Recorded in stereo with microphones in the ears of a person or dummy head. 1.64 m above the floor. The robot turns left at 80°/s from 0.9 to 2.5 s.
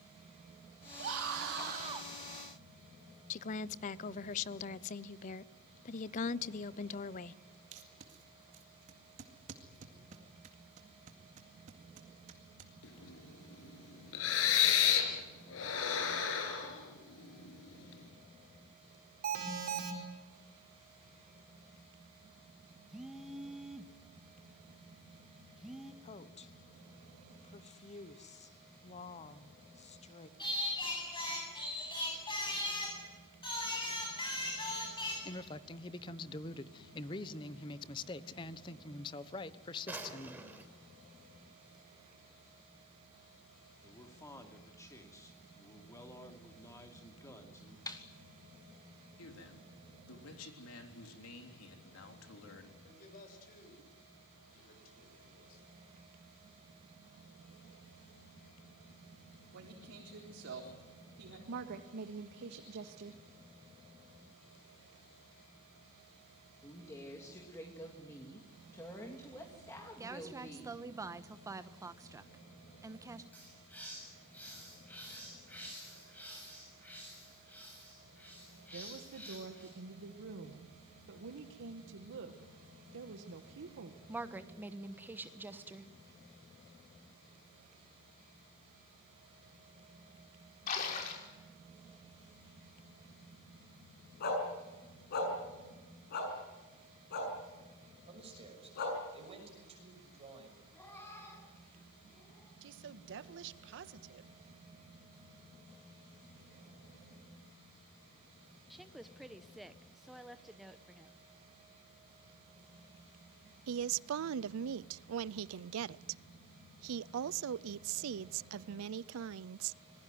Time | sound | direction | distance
1.0 | a scream | 80° right | 3 m
3.3 | a woman speaking | 45° left (ahead or behind) | 0.8 m
7.7 | tape being pulled | 35° right (ahead or behind) | 2 m
12.8 | breathing | 70° left (ahead or behind) | 4.5 m
19.2 | an alarm | 50° right (ahead or behind) | 6 m
22.9 | a phone buzzing | 5° right (ahead or behind) | 1.4 m
26.0 | a woman speaking | 35° left (ahead or behind) | 1.1 m
30.4 | singing | 25° left (ahead or behind) | 8.5 m
35.2 | a man speaking | 25° left (ahead or behind) | 1.2 m
39.9 | a drawer | 10° right (ahead or behind) | 4 m
43.8 | a man speaking | 20° left (ahead or behind) | 3 m
47.9 | a snare drum | 20° left (ahead or behind) | 1.6 m
49.2 | a man speaking | 75° left (ahead or behind) | 3.5 m
52.8 | a man speaking | 50° left (ahead or behind) | 8.5 m
59.5 | a man speaking | 60° right (ahead or behind) | 4 m
61.5 | a woman speaking | 55° right (ahead or behind) | 1.8 m
66.6 | a woman speaking | 15° left (ahead or behind) | 3 m
70.0 | a woman speaking | 15° right (ahead or behind) | 1.0 m
73.3 | a bird | 10° left (ahead or behind) | 7.5 m
78.7 | a woman speaking | 65° right (ahead or behind) | 1.7 m
84.1 | a woman speaking | 5° right (ahead or behind) | 1.2 m
90.7 | a splash | 50° left (ahead or behind) | 5.5 m
94.2 | a dog barking | 55° left (ahead or behind) | 6.5 m
98.1 | a man speaking | 30° right (ahead or behind) | 6.5 m
100.7 | a cat meowing | 15° left (ahead or behind) | 7 m
102.6 | a woman speaking | 75° right (ahead or behind) | 1.7 m
108.7 | a woman speaking | centre (ahead or behind) | 0.9 m
113.7 | a woman speaking | 75° right (ahead or behind) | 0.6 m